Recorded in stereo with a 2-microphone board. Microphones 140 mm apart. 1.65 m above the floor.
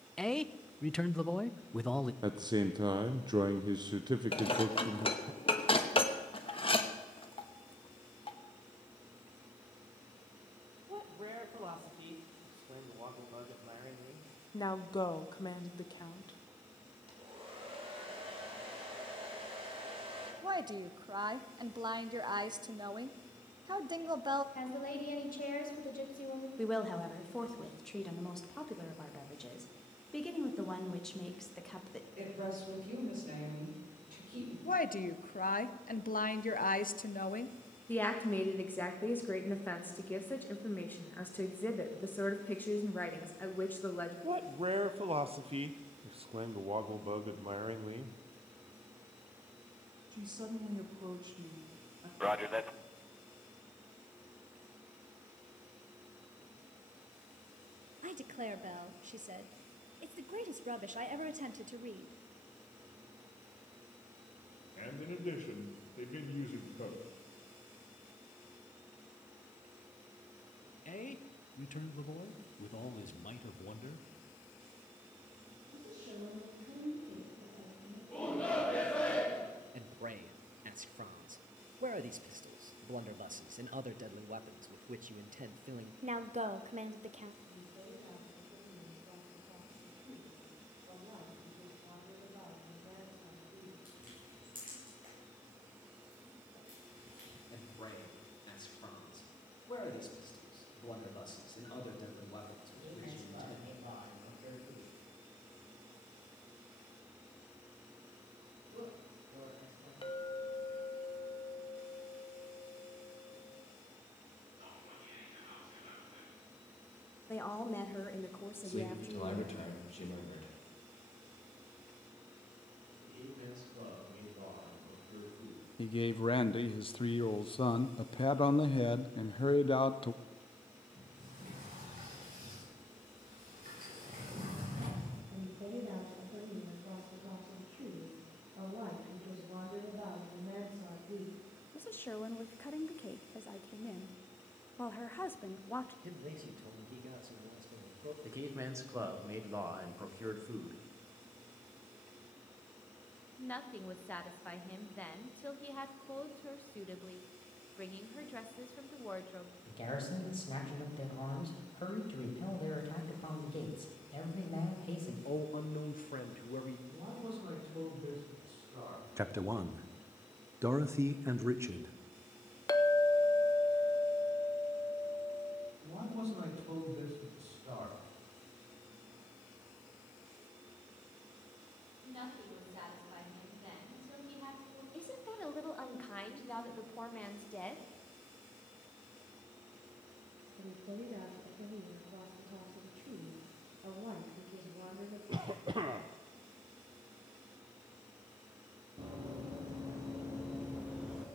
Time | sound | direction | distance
0.2 | a man speaking | 5° left (ahead or behind) | 0.5 m
2.2 | a man speaking | 30° right (ahead or behind) | 0.6 m
4.3 | dishes clattering | 40° left (ahead or behind) | 1.1 m
10.9 | a man speaking | 35° right (ahead or behind) | 1.9 m
14.5 | a woman speaking | 30° left (ahead or behind) | 0.7 m
17.1 | a hair dryer | 40° right (ahead or behind) | 2.5 m
20.4 | a woman speaking | 30° right (ahead or behind) | 0.8 m
24.6 | a woman speaking | 80° left | 3 m
26.6 | a woman speaking | 5° left (ahead or behind) | 1.9 m
32.2 | a woman speaking | 80° right | 7 m
34.6 | a woman speaking | 80° left | 0.7 m
37.9 | a woman speaking | 15° left (ahead or behind) | 2.0 m
44.2 | a man speaking | 45° right (ahead or behind) | 0.8 m
50.1 | a woman speaking | 30° right (ahead or behind) | 2 m
52.2 | a man speaking | 5° right (ahead or behind) | 0.7 m
58.0 | a woman speaking | 65° right (ahead or behind) | 0.8 m
64.8 | a man speaking | 60° left (ahead or behind) | 2 m
70.8 | a man speaking | 65° left (ahead or behind) | 1.0 m
75.7 | a woman speaking | 80° right | 3.5 m
78.1 | a shout | 10° left (ahead or behind) | 3.5 m
79.7 | a man speaking | 70° right (ahead or behind) | 0.7 m
86.0 | a woman speaking | 55° right (ahead or behind) | 0.9 m
87.4 | a woman speaking | 40° right (ahead or behind) | 5.5 m
93.8 | crushing | 75° right (ahead or behind) | 8 m
97.5 | a man speaking | 35° left (ahead or behind) | 3 m
102.7 | a man speaking | 85° right | 9.5 m
108.7 | a man speaking | 90° right | 8 m
110.0 | a clink | 40° left (ahead or behind) | 1.2 m
114.6 | whispering | 60° right (ahead or behind) | 9.5 m
117.3 | a woman speaking | 15° left (ahead or behind) | 1.4 m
118.6 | a man speaking | 50° left (ahead or behind) | 2.5 m
123.0 | a man speaking | 85° right | 9.5 m
125.8 | a man speaking | 40° left (ahead or behind) | 0.5 m
130.9 | a sliding door | 85° right | 8 m
135.3 | a woman speaking | 50° right (ahead or behind) | 3 m
141.7 | a woman speaking | 15° left (ahead or behind) | 0.8 m
146.0 | a man speaking | 80° right | 2 m
148.2 | a man speaking | 20° right (ahead or behind) | 1.7 m
153.4 | a woman speaking | 10° left (ahead or behind) | 1.2 m
159.7 | a man speaking | 40° left (ahead or behind) | 3 m
165.2 | a man speaking | 75° left (ahead or behind) | 1.2 m
166.9 | a man speaking | 40° right (ahead or behind) | 6 m
169.2 | a man speaking | 20° right (ahead or behind) | 0.8 m
172.7 | a clink | 25° left (ahead or behind) | 0.6 m
175.8 | a man speaking | 50° right (ahead or behind) | 4.5 m
182.0 | a woman speaking | 45° right (ahead or behind) | 4.5 m
184.9 | a woman speaking | 10° left (ahead or behind) | 1.7 m
190.6 | a woman speaking | 70° right (ahead or behind) | 1.8 m
195.3 | a cough | 35° right (ahead or behind) | 0.6 m
199.0 | running footsteps | 35° right (ahead or behind) | 2.5 m